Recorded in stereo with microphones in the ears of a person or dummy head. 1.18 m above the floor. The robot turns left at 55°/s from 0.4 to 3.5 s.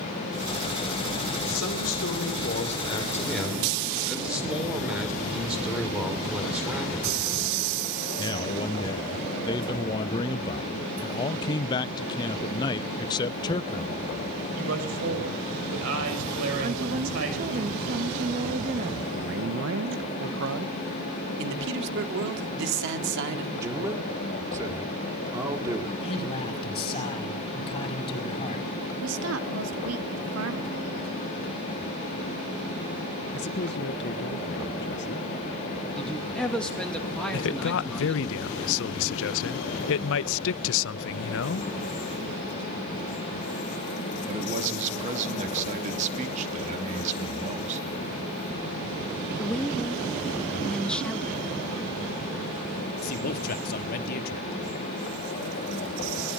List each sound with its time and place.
1.4 s a man speaking: 110° left, 5 m; by 7.2 s 5° right, 5 m
8.2 s a man speaking: 30° left (ahead or behind), 0.7 m
14.6 s a man speaking: 80° right, 7 m
16.6 s a woman speaking: 40° right (ahead or behind), 1.1 m
19.2 s a man speaking: 70° right (ahead or behind), 1.3 m
21.4 s a man speaking: 65° right (ahead or behind), 3 m
23.6 s a man speaking: 15° right (ahead or behind), 2.5 m
26.0 s a man speaking: 30° left (ahead or behind), 7 m
29.0 s a woman speaking: 80° right, 2.5 m
33.3 s a man speaking: 55° left (ahead or behind), 1.1 m
36.0 s a man speaking: 10° left (ahead or behind), 1.7 m
37.3 s a man speaking: 80° left, 0.6 m
44.3 s a man speaking: 35° right (ahead or behind), 3 m
49.4 s a woman speaking: 10° left (ahead or behind), 0.9 m
53.0 s a man speaking: 55° left (ahead or behind), 1.9 m